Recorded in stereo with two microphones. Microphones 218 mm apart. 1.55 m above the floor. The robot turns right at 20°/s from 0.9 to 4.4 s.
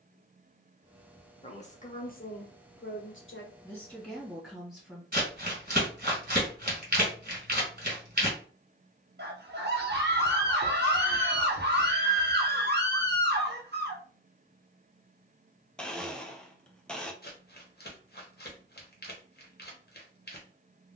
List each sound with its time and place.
1.4 s a woman speaking: 30° left, 0.9 m; by 3.5 s 70° left, 0.9 m
3.6 s a woman speaking: 10° left (ahead or behind), 1.4 m; by 5.0 s 5° right (ahead or behind), 1.4 m
5.1 s crumpling: 40° right (ahead or behind), 1.8 m
9.2 s a scream: 50° right (ahead or behind), 0.5 m
15.8 s a blender: 5° left (ahead or behind), 0.5 m
17.2 s crumpling: 50° left (ahead or behind), 0.9 m